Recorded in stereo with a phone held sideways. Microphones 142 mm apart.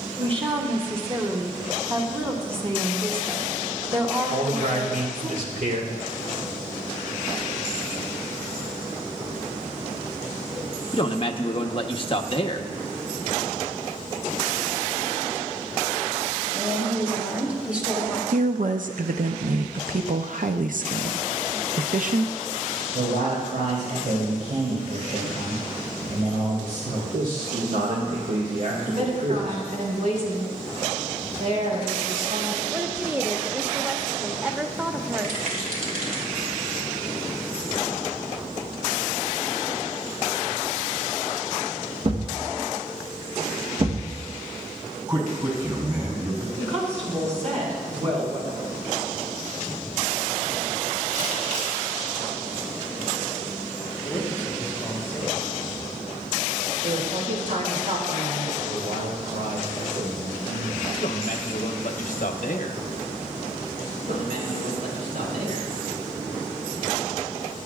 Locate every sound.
0.2 s a woman speaking: 40° right (ahead or behind), 2 m
4.3 s a man speaking: 75° right (ahead or behind), 2 m
10.9 s a man speaking: 40° left (ahead or behind), 0.9 m
16.5 s a woman speaking: 10° right (ahead or behind), 3.5 m
18.3 s a woman speaking: 70° right (ahead or behind), 0.6 m
22.9 s a man speaking: 75° right (ahead or behind), 3 m
27.1 s a man speaking: 75° right (ahead or behind), 1.7 m
28.8 s a woman speaking: 55° right (ahead or behind), 3.5 m
32.7 s a woman speaking: 15° right (ahead or behind), 1.0 m
35.2 s a rattle: 75° right (ahead or behind), 3 m
42.0 s a thud: 45° right (ahead or behind), 1.3 m
45.1 s a man speaking: 30° right (ahead or behind), 4 m
46.6 s a woman speaking: 55° right (ahead or behind), 5 m
51.1 s crumpling: 80° right, 4 m
54.0 s a man speaking: 15° left (ahead or behind), 4.5 m
56.8 s a woman speaking: 60° right (ahead or behind), 2.5 m
58.6 s a man speaking: 50° right (ahead or behind), 2.5 m
61.0 s a man speaking: 65° left (ahead or behind), 0.9 m
64.0 s a man speaking: 75° right (ahead or behind), 4 m